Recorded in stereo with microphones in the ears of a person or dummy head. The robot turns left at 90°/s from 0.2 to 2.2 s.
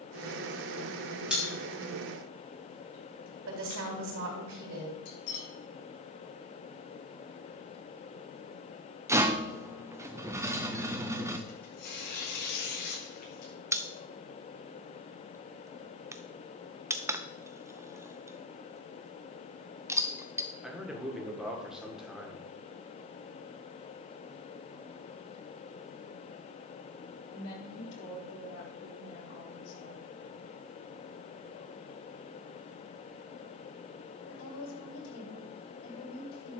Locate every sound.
1.3 s a pop: 5° right (ahead or behind), 5 m; by 3.8 s 75° left (ahead or behind), 5 m
3.5 s a woman speaking: 70° right (ahead or behind), 4 m
5.0 s cutlery clinking: 65° left (ahead or behind), 6 m
9.1 s a rattle: 15° right (ahead or behind), 0.8 m
11.5 s tearing paper: 65° left (ahead or behind), 6 m
13.7 s a pop: 15° right (ahead or behind), 0.6 m
20.6 s a man speaking: centre (ahead or behind), 2 m
27.3 s a woman speaking: 75° left (ahead or behind), 4.5 m
34.3 s a woman speaking: 85° left, 6.5 m